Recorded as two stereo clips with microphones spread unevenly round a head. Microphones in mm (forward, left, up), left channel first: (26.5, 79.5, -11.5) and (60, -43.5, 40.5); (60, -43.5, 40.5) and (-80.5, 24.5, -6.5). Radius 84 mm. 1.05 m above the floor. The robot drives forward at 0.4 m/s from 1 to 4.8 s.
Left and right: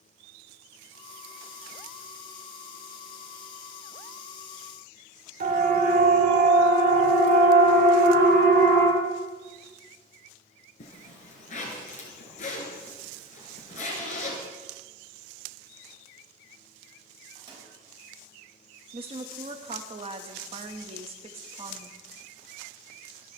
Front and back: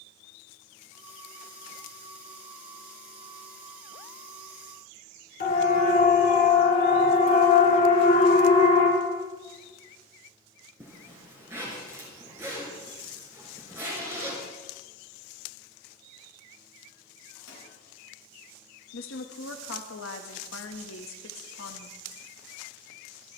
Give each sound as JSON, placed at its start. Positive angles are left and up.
{"t": 5.4, "sound": "a siren", "azimuth_deg": -60, "distance_m": 3.5}
{"t": 10.8, "sound": "a zipper", "azimuth_deg": 75, "distance_m": 4.0}
{"t": 17.4, "sound": "a microwave", "azimuth_deg": -20, "distance_m": 5.0}
{"t": 18.9, "sound": "a woman speaking", "azimuth_deg": -25, "distance_m": 1.6}